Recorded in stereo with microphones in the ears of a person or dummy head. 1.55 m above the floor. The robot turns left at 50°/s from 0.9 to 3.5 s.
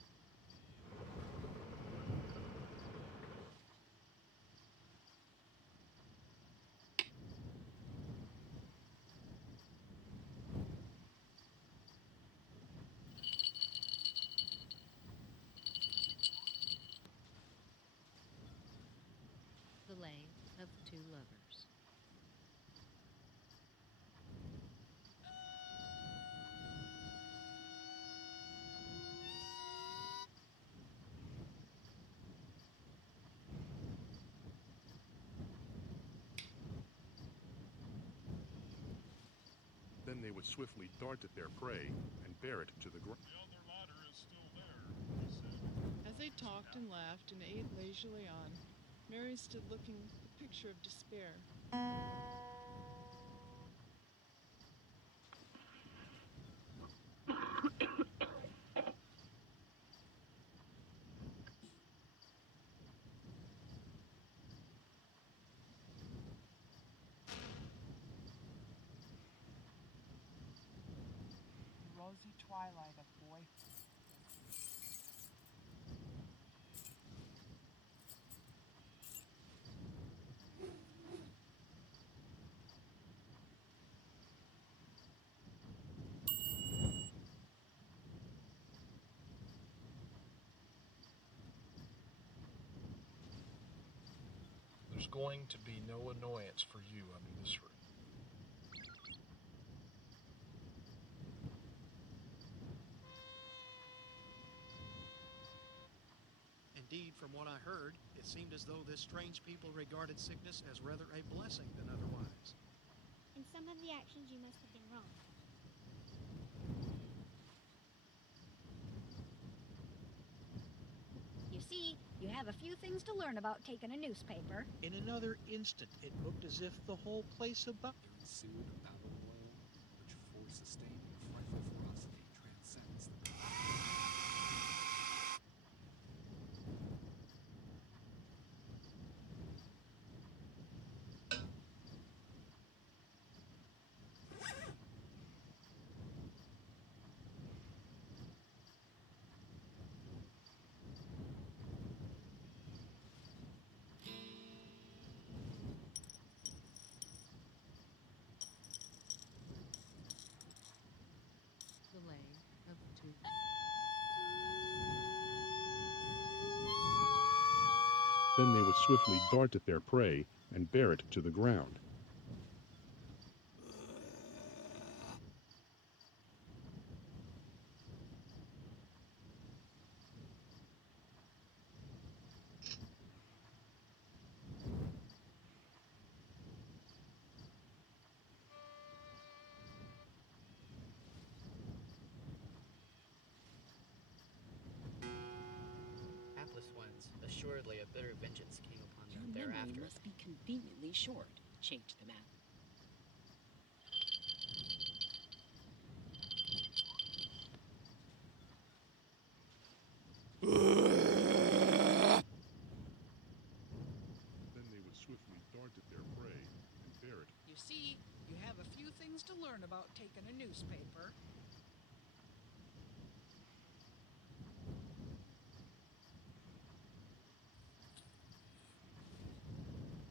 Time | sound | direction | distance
7.0 | tapping | 45° right (ahead or behind) | ?
13.1 | a rattle | 60° left (ahead or behind) | ?
19.9 | a woman speaking | centre (ahead or behind) | ?
25.2 | a scream | 80° left | ?
36.4 | a finger snap | 35° right (ahead or behind) | ?
40.1 | a man speaking | 10° left (ahead or behind) | ?
43.2 | a man speaking | 90° left | ?
46.0 | a woman speaking | 35° right (ahead or behind) | ?
51.7 | a guitar | 15° right (ahead or behind) | ?
55.3 | a cough | 85° right | ?
61.6 | a snare drum | 35° left (ahead or behind) | ?
67.3 | an explosion | 75° left (ahead or behind) | ?
71.8 | a woman speaking | 5° left (ahead or behind) | ?
73.6 | keys jangling | 25° left (ahead or behind) | ?
80.5 | a whoosh | 50° right (ahead or behind) | ?
86.3 | a chime | 55° right (ahead or behind) | ?
94.9 | a man speaking | 5° right (ahead or behind) | ?
98.7 | a ringtone | 20° right (ahead or behind) | ?
103.0 | a trumpet | 20° left (ahead or behind) | ?
106.7 | a man speaking | 75° right (ahead or behind) | ?
113.3 | a woman speaking | 30° right (ahead or behind) | ?
121.5 | a woman speaking | centre (ahead or behind) | ?
124.8 | a man speaking | 20° right (ahead or behind) | ?
128.0 | a man speaking | 65° right (ahead or behind) | ?
133.2 | a hair dryer | 45° right (ahead or behind) | ?
141.3 | a cowbell | 55° right (ahead or behind) | ?
144.2 | a zipper | 55° left (ahead or behind) | ?
154.0 | a guitar | 40° right (ahead or behind) | ?
155.9 | a dropped coin | 70° left (ahead or behind) | ?
161.9 | a woman speaking | 65° left (ahead or behind) | ?
163.2 | a scream | 25° left (ahead or behind) | ?
168.4 | a man speaking | 40° left (ahead or behind) | ?
173.6 | a scream | 75° left (ahead or behind) | ?
182.6 | a whoosh | 75° right (ahead or behind) | ?
188.5 | a violin | 80° left | ?
195.0 | a guitar | 45° right (ahead or behind) | ?
196.4 | a man speaking | 45° right (ahead or behind) | ?
199.1 | a woman speaking | 45° right (ahead or behind) | ?
203.8 | a rattle | 5° right (ahead or behind) | ?
210.4 | a scream | 55° right (ahead or behind) | ?
214.5 | a man speaking | 60° right (ahead or behind) | ?
217.5 | a woman speaking | 60° left (ahead or behind) | ?
227.5 | footsteps | 80° left | ?